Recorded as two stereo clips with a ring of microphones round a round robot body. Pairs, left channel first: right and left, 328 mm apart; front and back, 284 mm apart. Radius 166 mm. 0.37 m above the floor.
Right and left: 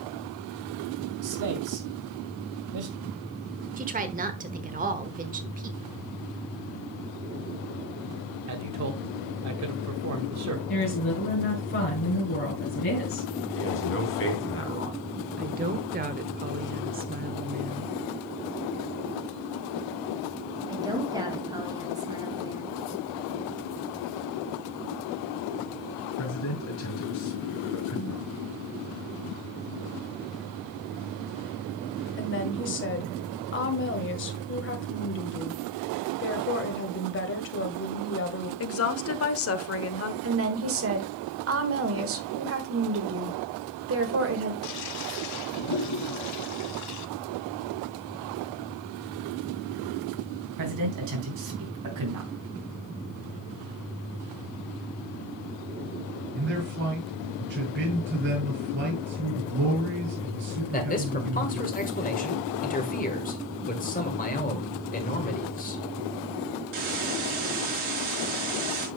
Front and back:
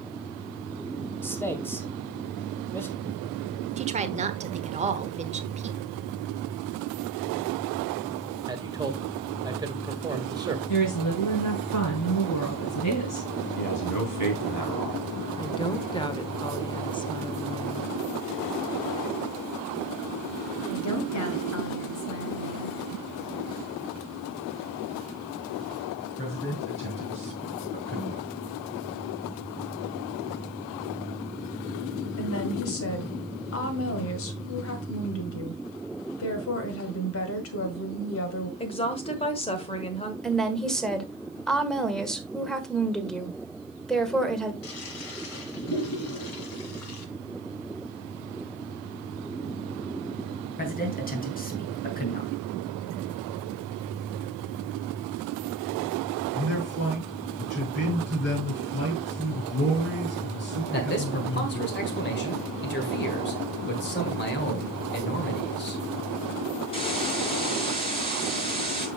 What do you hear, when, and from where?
1.2 s a man speaking: 80° left, 2.0 m
3.8 s a woman speaking: 135° left, 1.1 m
8.5 s a man speaking: 110° left, 2 m
10.7 s a woman speaking: 30° right, 3.5 m
13.6 s a man speaking: 35° right, 3 m
15.4 s a woman speaking: 60° left, 1.1 m
20.7 s a woman speaking: 10° left, 2.5 m
26.2 s a man speaking: 50° right, 2.5 m
32.2 s a woman speaking: 40° right, 1.6 m
38.6 s a woman speaking: 65° right, 1.0 m
40.2 s a woman speaking: 85° left, 1.6 m
44.6 s a toilet flushing: 50° right, 0.9 m
50.6 s a man speaking: 60° left, 3.5 m
56.3 s a man speaking: 35° left, 5.5 m
60.7 s a man speaking: 35° right, 1.9 m
66.7 s a hiss: 70° left, 5 m